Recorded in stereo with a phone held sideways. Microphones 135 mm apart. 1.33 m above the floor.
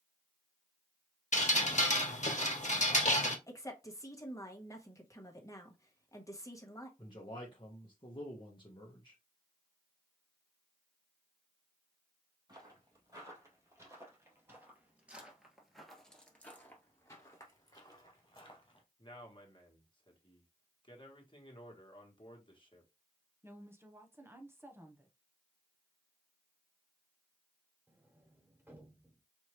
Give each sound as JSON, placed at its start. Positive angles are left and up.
{"t": 1.3, "sound": "dripping", "side_deg": 60, "distance_m": 0.9}
{"t": 3.5, "sound": "a woman speaking", "side_deg": 20, "distance_m": 1.1}
{"t": 7.0, "sound": "a man speaking", "side_deg": 30, "distance_m": 0.9}
{"t": 12.5, "sound": "footsteps", "side_deg": -30, "distance_m": 2.5}
{"t": 19.0, "sound": "a man speaking", "side_deg": 35, "distance_m": 1.3}
{"t": 23.4, "sound": "a woman speaking", "side_deg": -15, "distance_m": 0.8}
{"t": 27.9, "sound": "a sliding door", "side_deg": -15, "distance_m": 1.0}